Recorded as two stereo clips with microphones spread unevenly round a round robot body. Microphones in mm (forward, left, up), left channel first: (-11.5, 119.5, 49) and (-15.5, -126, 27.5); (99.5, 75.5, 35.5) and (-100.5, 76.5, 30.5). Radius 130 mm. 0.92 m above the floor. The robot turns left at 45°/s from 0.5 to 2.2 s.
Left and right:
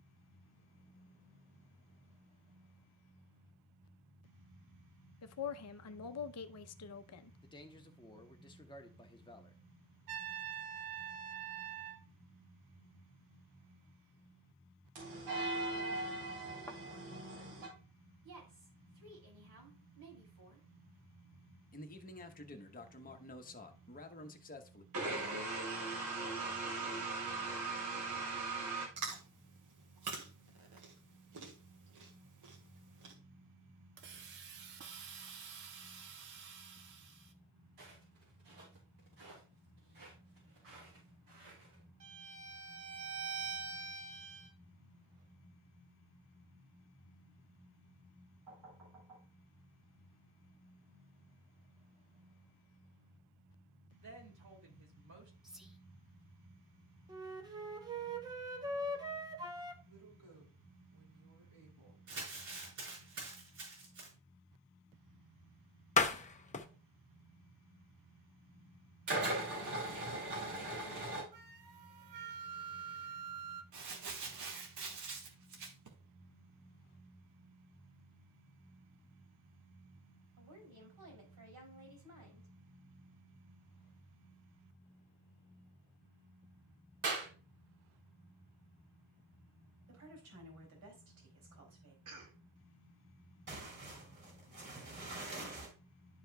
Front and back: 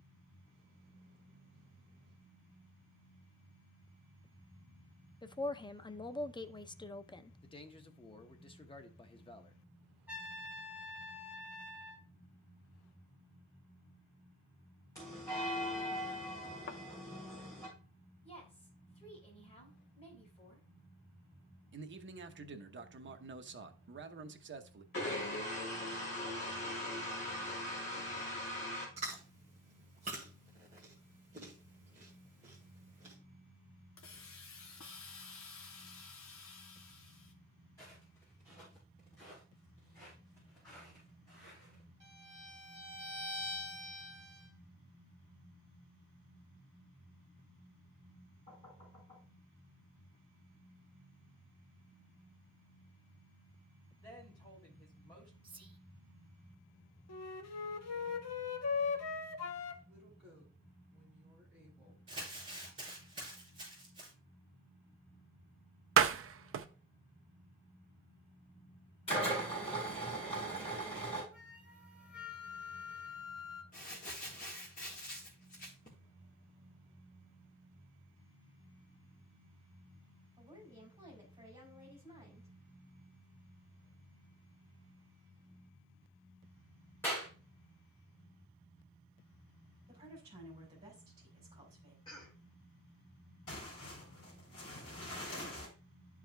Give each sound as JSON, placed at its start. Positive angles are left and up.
{"t": 5.2, "sound": "a woman speaking", "azimuth_deg": 70, "distance_m": 0.6}
{"t": 7.4, "sound": "a man speaking", "azimuth_deg": 30, "distance_m": 0.8}
{"t": 10.1, "sound": "a trumpet", "azimuth_deg": -95, "distance_m": 1.5}
{"t": 14.9, "sound": "a bell", "azimuth_deg": -80, "distance_m": 4.0}
{"t": 16.7, "sound": "a thud", "azimuth_deg": 15, "distance_m": 0.5}
{"t": 18.2, "sound": "a woman speaking", "azimuth_deg": -70, "distance_m": 5.0}
{"t": 21.7, "sound": "a man speaking", "azimuth_deg": 150, "distance_m": 0.9}
{"t": 24.9, "sound": "a blender", "azimuth_deg": -55, "distance_m": 2.5}
{"t": 29.0, "sound": "chewing", "azimuth_deg": -115, "distance_m": 1.6}
{"t": 34.0, "sound": "a hiss", "azimuth_deg": -40, "distance_m": 0.7}
{"t": 37.8, "sound": "footsteps", "azimuth_deg": -75, "distance_m": 3.0}
{"t": 42.0, "sound": "a violin", "azimuth_deg": -105, "distance_m": 4.0}
{"t": 48.5, "sound": "knocking", "azimuth_deg": -70, "distance_m": 4.0}
{"t": 54.0, "sound": "a woman speaking", "azimuth_deg": -70, "distance_m": 2.5}
{"t": 55.4, "sound": "whispering", "azimuth_deg": -165, "distance_m": 0.8}
{"t": 57.1, "sound": "a flute", "azimuth_deg": -15, "distance_m": 0.7}
{"t": 59.9, "sound": "a woman speaking", "azimuth_deg": -90, "distance_m": 6.0}
{"t": 62.1, "sound": "crumpling", "azimuth_deg": -110, "distance_m": 4.5}
{"t": 66.0, "sound": "a door slam", "azimuth_deg": 155, "distance_m": 0.6}
{"t": 69.1, "sound": "a drill", "azimuth_deg": -70, "distance_m": 4.5}
{"t": 71.3, "sound": "a flute", "azimuth_deg": -95, "distance_m": 1.0}
{"t": 73.7, "sound": "crumpling", "azimuth_deg": -65, "distance_m": 1.5}
{"t": 80.4, "sound": "a woman speaking", "azimuth_deg": -100, "distance_m": 5.0}
{"t": 87.0, "sound": "a clap", "azimuth_deg": -80, "distance_m": 2.5}
{"t": 89.9, "sound": "a woman speaking", "azimuth_deg": -110, "distance_m": 4.0}
{"t": 92.0, "sound": "a cough", "azimuth_deg": -70, "distance_m": 1.8}
{"t": 93.5, "sound": "tearing paper", "azimuth_deg": -40, "distance_m": 3.5}